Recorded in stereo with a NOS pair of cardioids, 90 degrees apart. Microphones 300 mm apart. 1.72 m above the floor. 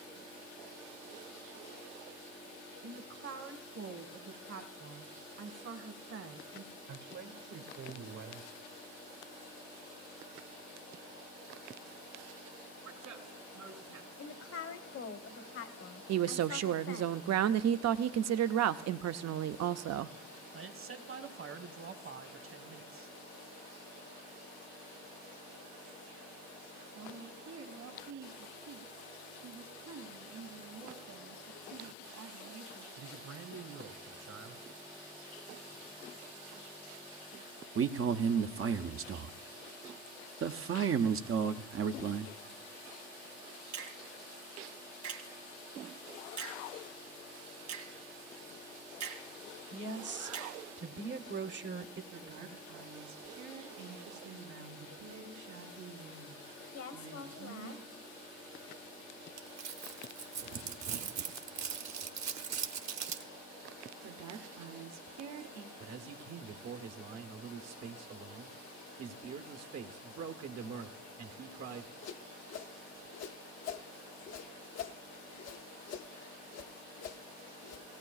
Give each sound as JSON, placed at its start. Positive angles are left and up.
{"t": 2.8, "sound": "a woman speaking", "azimuth_deg": -55, "distance_m": 1.5}
{"t": 6.9, "sound": "a woman speaking", "azimuth_deg": -65, "distance_m": 1.6}
{"t": 12.8, "sound": "a woman speaking", "azimuth_deg": -70, "distance_m": 2.5}
{"t": 14.2, "sound": "a woman speaking", "azimuth_deg": 50, "distance_m": 1.1}
{"t": 16.1, "sound": "a woman speaking", "azimuth_deg": -60, "distance_m": 0.6}
{"t": 20.5, "sound": "a man speaking", "azimuth_deg": -45, "distance_m": 1.3}
{"t": 26.9, "sound": "a woman speaking", "azimuth_deg": -70, "distance_m": 2.5}
{"t": 33.0, "sound": "a man speaking", "azimuth_deg": -60, "distance_m": 1.9}
{"t": 37.8, "sound": "a man speaking", "azimuth_deg": -50, "distance_m": 0.7}
{"t": 43.7, "sound": "a finger snap", "azimuth_deg": -70, "distance_m": 2.0}
{"t": 49.7, "sound": "a woman speaking", "azimuth_deg": -40, "distance_m": 1.0}
{"t": 52.1, "sound": "a woman speaking", "azimuth_deg": -70, "distance_m": 2.5}
{"t": 56.7, "sound": "a woman speaking", "azimuth_deg": 70, "distance_m": 1.5}
{"t": 59.4, "sound": "crumpling", "azimuth_deg": -65, "distance_m": 1.1}
{"t": 64.0, "sound": "a woman speaking", "azimuth_deg": -65, "distance_m": 1.0}
{"t": 65.8, "sound": "a man speaking", "azimuth_deg": -60, "distance_m": 1.1}
{"t": 72.0, "sound": "a whoosh", "azimuth_deg": 60, "distance_m": 0.8}